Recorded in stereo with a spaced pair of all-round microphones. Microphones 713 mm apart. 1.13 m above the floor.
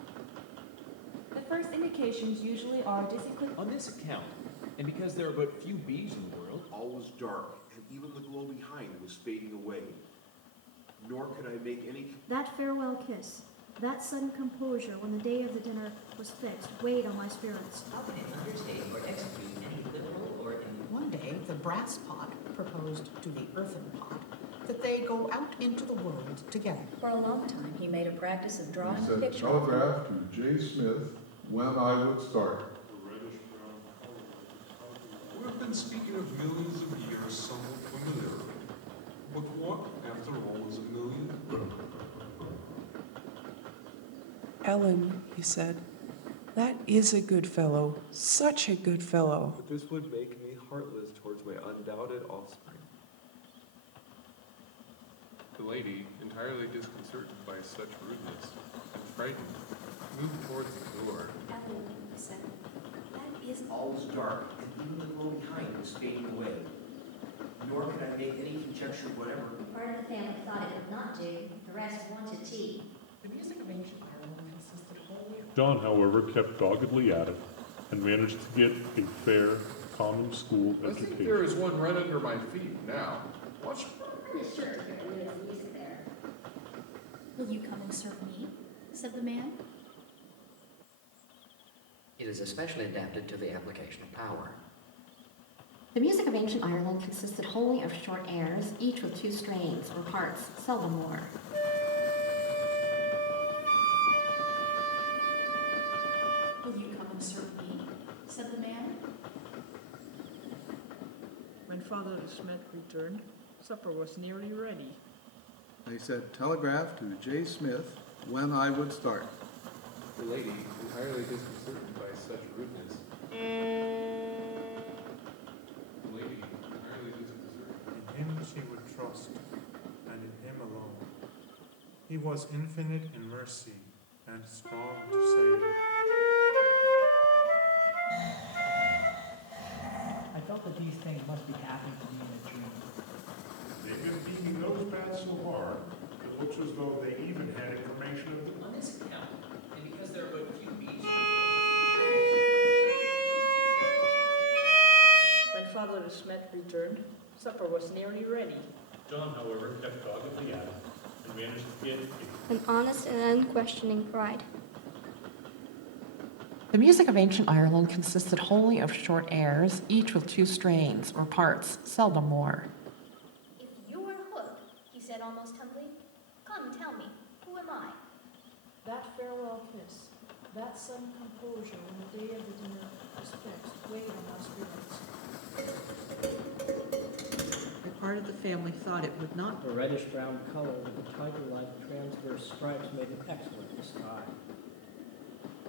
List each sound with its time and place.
1.4 s a woman speaking: 40° right (ahead or behind), 0.9 m
3.6 s a man speaking: 60° left (ahead or behind), 0.8 m
6.7 s a man speaking: centre (ahead or behind), 2.5 m
12.3 s a woman speaking: 25° right (ahead or behind), 0.6 m
17.9 s a man speaking: 85° right, 4.5 m
20.9 s a woman speaking: 80° left, 1.3 m
27.0 s a woman speaking: 50° right (ahead or behind), 1.6 m
28.8 s a man speaking: 50° right (ahead or behind), 1.5 m
32.9 s a man speaking: 70° right (ahead or behind), 8 m
35.3 s a man speaking: 70° right (ahead or behind), 3 m
41.5 s laughter: 5° left (ahead or behind), 8 m
44.6 s a woman speaking: 55° right (ahead or behind), 0.5 m
49.6 s a man speaking: 90° left, 1.0 m
55.6 s a man speaking: 60° left (ahead or behind), 1.3 m
61.5 s a woman speaking: 75° right (ahead or behind), 4 m
63.7 s a man speaking: 30° left (ahead or behind), 6.5 m
69.6 s a woman speaking: 65° right (ahead or behind), 4 m
73.2 s a woman speaking: 55° right (ahead or behind), 4.5 m
75.6 s a man speaking: 50° left (ahead or behind), 0.5 m
80.8 s a man speaking: 80° right, 4 m
84.0 s a woman speaking: 70° right (ahead or behind), 8 m
87.4 s a woman speaking: 15° right (ahead or behind), 1.6 m
92.2 s a man speaking: 55° right (ahead or behind), 2.0 m
96.0 s a woman speaking: 30° left (ahead or behind), 1.8 m
101.5 s a flute: 10° left (ahead or behind), 1.7 m
106.6 s a woman speaking: 55° right (ahead or behind), 7.5 m
111.7 s a woman speaking: 20° right (ahead or behind), 0.7 m
115.9 s a man speaking: 20° left (ahead or behind), 0.6 m
120.2 s a man speaking: 5° right (ahead or behind), 3 m
123.3 s a violin: centre (ahead or behind), 0.5 m
126.0 s a man speaking: 50° right (ahead or behind), 7.5 m
127.9 s a man speaking: 80° right, 1.4 m
134.7 s a flute: 25° left (ahead or behind), 1.4 m
138.1 s snoring: 65° right (ahead or behind), 6.5 m
140.3 s a man speaking: 40° left (ahead or behind), 1.2 m
143.7 s a man speaking: 65° left (ahead or behind), 3.5 m
148.6 s a man speaking: 25° left (ahead or behind), 8.5 m
151.0 s a violin: 25° right (ahead or behind), 4 m
155.5 s a woman speaking: 75° right (ahead or behind), 1.9 m
159.1 s a man speaking: 20° left (ahead or behind), 7.5 m
162.5 s a woman speaking: 55° right (ahead or behind), 0.5 m
166.7 s a woman speaking: 45° right (ahead or behind), 0.5 m
173.6 s a woman speaking: 60° right (ahead or behind), 3.5 m
178.8 s a woman speaking: 5° right (ahead or behind), 4 m
185.6 s dishes clattering: 70° right (ahead or behind), 3.5 m
187.8 s a woman speaking: 20° right (ahead or behind), 0.8 m
189.6 s a man speaking: 25° left (ahead or behind), 1.1 m